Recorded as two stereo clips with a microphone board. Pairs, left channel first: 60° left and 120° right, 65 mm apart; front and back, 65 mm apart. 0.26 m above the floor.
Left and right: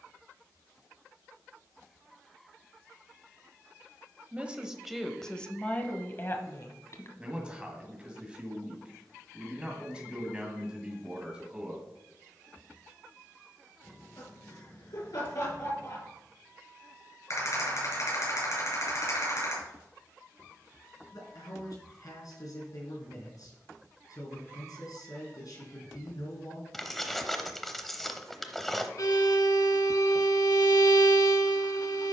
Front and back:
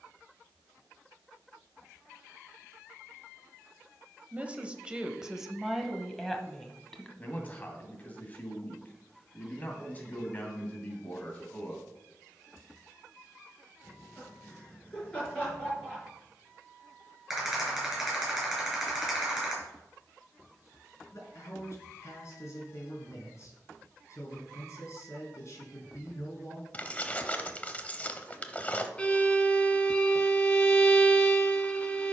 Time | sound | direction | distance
4.3 | a woman speaking | 155° right | 1.0 m
7.2 | a man speaking | 55° right | 2 m
13.8 | laughter | 70° left | 4.5 m
17.3 | a rattle | 95° left | 5 m
21.1 | a man speaking | 40° left | 4 m
26.7 | keys jangling | 25° right | 0.8 m
29.0 | a violin | 70° left | 0.8 m